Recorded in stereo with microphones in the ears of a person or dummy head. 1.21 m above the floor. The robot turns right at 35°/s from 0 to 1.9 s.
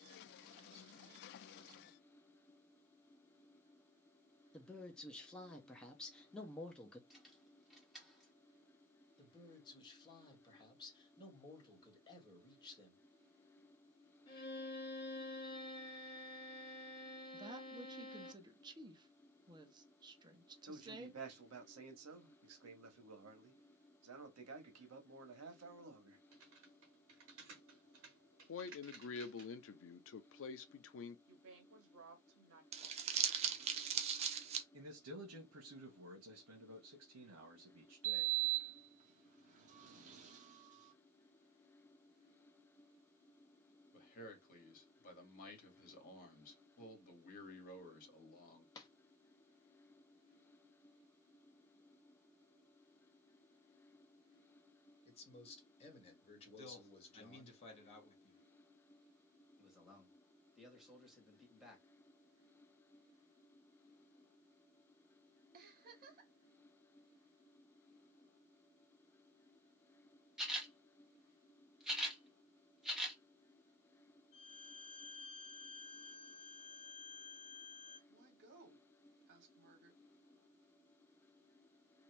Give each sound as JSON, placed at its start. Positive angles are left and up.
{"t": 4.5, "sound": "a man speaking", "side_deg": 10, "distance_m": 0.6}
{"t": 7.1, "sound": "keys jangling", "side_deg": 0, "distance_m": 1.4}
{"t": 9.2, "sound": "a man speaking", "side_deg": 30, "distance_m": 1.7}
{"t": 14.3, "sound": "a violin", "side_deg": 30, "distance_m": 1.6}
{"t": 17.3, "sound": "a woman speaking", "side_deg": -20, "distance_m": 0.9}
{"t": 20.7, "sound": "a man speaking", "side_deg": -90, "distance_m": 1.0}
{"t": 26.3, "sound": "typing on a keyboard", "side_deg": -70, "distance_m": 1.2}
{"t": 28.5, "sound": "a man speaking", "side_deg": 65, "distance_m": 0.5}
{"t": 31.3, "sound": "a woman speaking", "side_deg": -80, "distance_m": 1.2}
{"t": 32.7, "sound": "crumpling", "side_deg": -30, "distance_m": 0.6}
{"t": 34.7, "sound": "a man speaking", "side_deg": -70, "distance_m": 0.8}
{"t": 38.0, "sound": "a sliding door", "side_deg": -35, "distance_m": 0.9}
{"t": 43.9, "sound": "a man speaking", "side_deg": 50, "distance_m": 1.6}
{"t": 48.8, "sound": "a pop", "side_deg": 20, "distance_m": 0.7}
{"t": 55.0, "sound": "a man speaking", "side_deg": 40, "distance_m": 1.7}
{"t": 56.6, "sound": "a man speaking", "side_deg": 40, "distance_m": 1.9}
{"t": 59.6, "sound": "a man speaking", "side_deg": 5, "distance_m": 1.7}
{"t": 65.5, "sound": "a giggle", "side_deg": -50, "distance_m": 1.0}
{"t": 70.4, "sound": "a camera shutter", "side_deg": 0, "distance_m": 1.2}
{"t": 74.3, "sound": "a violin", "side_deg": 50, "distance_m": 1.0}
{"t": 78.1, "sound": "a woman speaking", "side_deg": -60, "distance_m": 1.3}